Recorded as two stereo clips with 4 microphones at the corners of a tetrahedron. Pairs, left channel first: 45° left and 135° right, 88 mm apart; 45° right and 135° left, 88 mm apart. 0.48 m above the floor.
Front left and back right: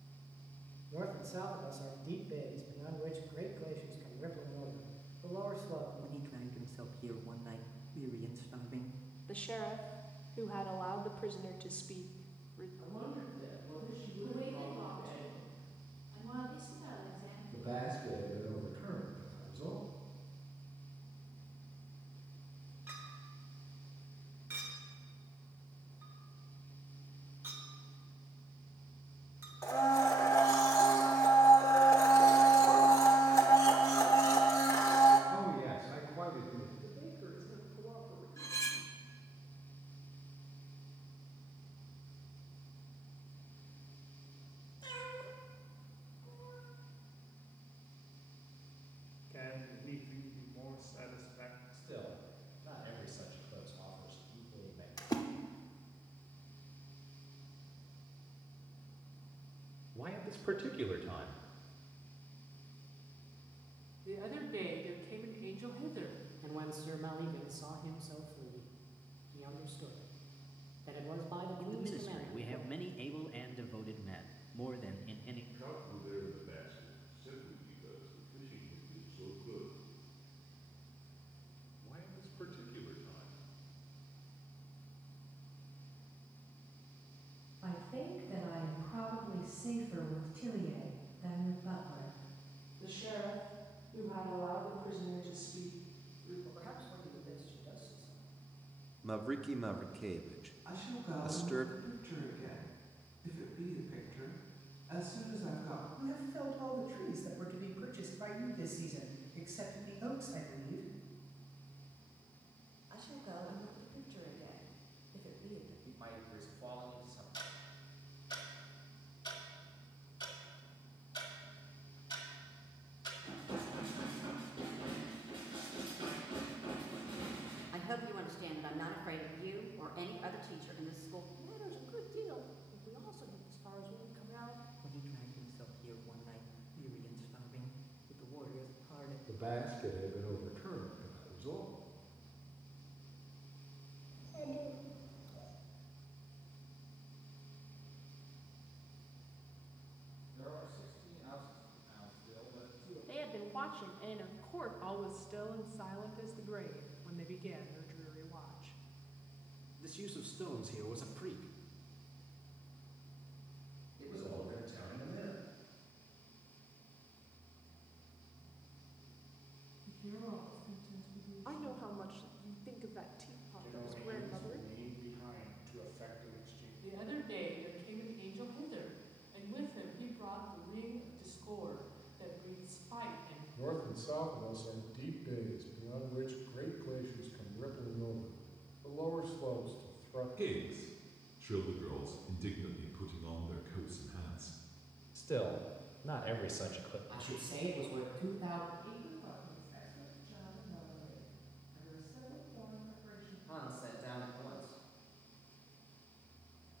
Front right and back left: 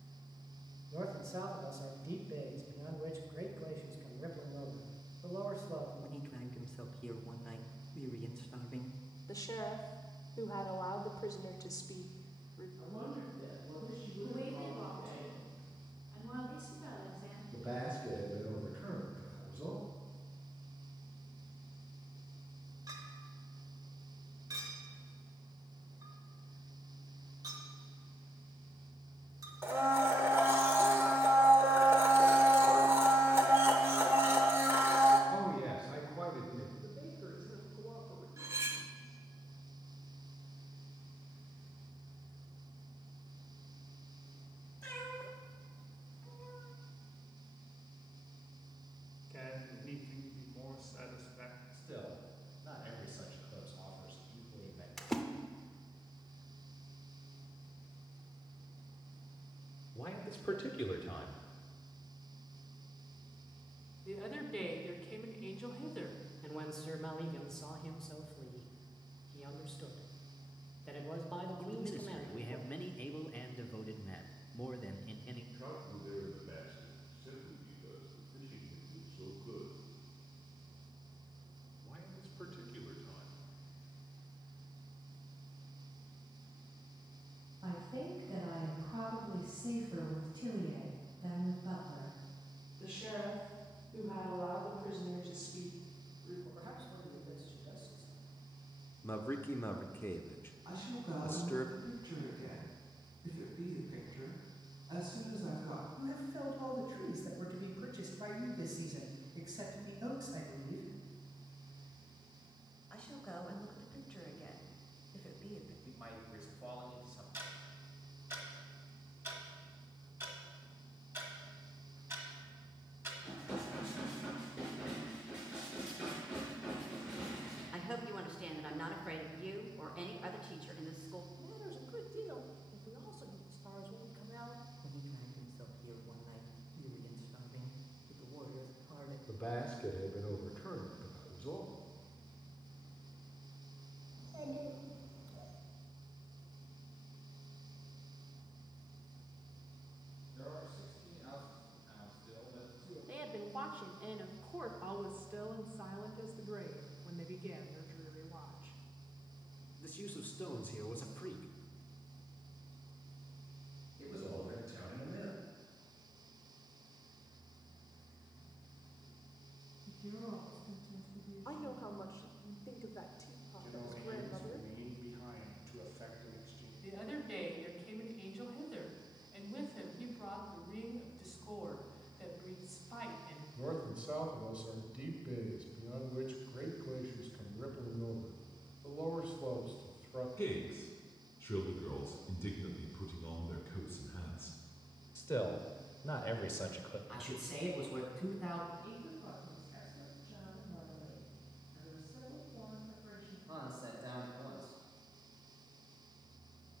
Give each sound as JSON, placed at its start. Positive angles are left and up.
{"t": 0.9, "sound": "a man speaking", "azimuth_deg": 180, "distance_m": 1.8}
{"t": 6.0, "sound": "a man speaking", "azimuth_deg": -120, "distance_m": 1.0}
{"t": 9.3, "sound": "a woman speaking", "azimuth_deg": -25, "distance_m": 0.9}
{"t": 12.8, "sound": "a woman speaking", "azimuth_deg": 180, "distance_m": 3.5}
{"t": 14.2, "sound": "a woman speaking", "azimuth_deg": -160, "distance_m": 4.5}
{"t": 17.5, "sound": "a man speaking", "azimuth_deg": -155, "distance_m": 4.5}
{"t": 22.9, "sound": "a clink", "azimuth_deg": 165, "distance_m": 1.2}
{"t": 29.6, "sound": "a blender", "azimuth_deg": 85, "distance_m": 1.0}
{"t": 35.3, "sound": "a man speaking", "azimuth_deg": -160, "distance_m": 1.3}
{"t": 36.8, "sound": "a woman speaking", "azimuth_deg": -165, "distance_m": 1.4}
{"t": 38.4, "sound": "cutlery clinking", "azimuth_deg": 90, "distance_m": 0.5}
{"t": 44.8, "sound": "a cat meowing", "azimuth_deg": 25, "distance_m": 1.7}
{"t": 49.3, "sound": "a woman speaking", "azimuth_deg": 40, "distance_m": 1.6}
{"t": 51.7, "sound": "a man speaking", "azimuth_deg": -160, "distance_m": 2.5}
{"t": 55.0, "sound": "a splash", "azimuth_deg": 40, "distance_m": 0.7}
{"t": 60.0, "sound": "a man speaking", "azimuth_deg": -85, "distance_m": 1.0}
{"t": 64.0, "sound": "a woman speaking", "azimuth_deg": -125, "distance_m": 1.2}
{"t": 66.4, "sound": "a man speaking", "azimuth_deg": -130, "distance_m": 1.1}
{"t": 71.6, "sound": "a man speaking", "azimuth_deg": -10, "distance_m": 0.7}
{"t": 75.5, "sound": "a man speaking", "azimuth_deg": -170, "distance_m": 1.6}
{"t": 81.8, "sound": "a man speaking", "azimuth_deg": 55, "distance_m": 1.5}
{"t": 87.6, "sound": "a woman speaking", "azimuth_deg": 160, "distance_m": 2.5}
{"t": 92.8, "sound": "a woman speaking", "azimuth_deg": -150, "distance_m": 5.0}
{"t": 96.5, "sound": "a man speaking", "azimuth_deg": 150, "distance_m": 3.0}
{"t": 99.0, "sound": "a man speaking", "azimuth_deg": -45, "distance_m": 0.7}
{"t": 100.7, "sound": "a woman speaking", "azimuth_deg": 165, "distance_m": 4.0}
{"t": 106.0, "sound": "a man speaking", "azimuth_deg": 170, "distance_m": 3.0}
{"t": 112.9, "sound": "a woman speaking", "azimuth_deg": -125, "distance_m": 2.0}
{"t": 115.8, "sound": "a man speaking", "azimuth_deg": -150, "distance_m": 2.5}
{"t": 117.3, "sound": "ticking", "azimuth_deg": 75, "distance_m": 1.5}
{"t": 123.2, "sound": "dishes clattering", "azimuth_deg": -145, "distance_m": 5.0}
{"t": 127.7, "sound": "a woman speaking", "azimuth_deg": -155, "distance_m": 1.2}
{"t": 131.3, "sound": "a man speaking", "azimuth_deg": 180, "distance_m": 1.1}
{"t": 134.8, "sound": "a man speaking", "azimuth_deg": 120, "distance_m": 1.7}
{"t": 139.3, "sound": "a man speaking", "azimuth_deg": -100, "distance_m": 1.3}
{"t": 144.1, "sound": "a child speaking", "azimuth_deg": 95, "distance_m": 2.0}
{"t": 150.3, "sound": "a man speaking", "azimuth_deg": -140, "distance_m": 4.5}
{"t": 153.1, "sound": "a woman speaking", "azimuth_deg": 100, "distance_m": 0.9}
{"t": 154.8, "sound": "a woman speaking", "azimuth_deg": 145, "distance_m": 1.0}
{"t": 159.8, "sound": "a man speaking", "azimuth_deg": -80, "distance_m": 1.1}
{"t": 164.0, "sound": "a man speaking", "azimuth_deg": -170, "distance_m": 5.0}
{"t": 169.9, "sound": "a woman speaking", "azimuth_deg": 175, "distance_m": 3.5}
{"t": 171.4, "sound": "a woman speaking", "azimuth_deg": -40, "distance_m": 0.9}
{"t": 173.6, "sound": "a man speaking", "azimuth_deg": -175, "distance_m": 2.5}
{"t": 176.8, "sound": "a woman speaking", "azimuth_deg": -140, "distance_m": 1.9}
{"t": 183.6, "sound": "a man speaking", "azimuth_deg": 60, "distance_m": 1.9}
{"t": 190.4, "sound": "a man speaking", "azimuth_deg": -95, "distance_m": 1.7}
{"t": 195.2, "sound": "a man speaking", "azimuth_deg": 5, "distance_m": 1.2}
{"t": 197.1, "sound": "a man speaking", "azimuth_deg": -135, "distance_m": 3.5}
{"t": 198.7, "sound": "a woman speaking", "azimuth_deg": -170, "distance_m": 4.0}
{"t": 203.5, "sound": "a man speaking", "azimuth_deg": 105, "distance_m": 2.0}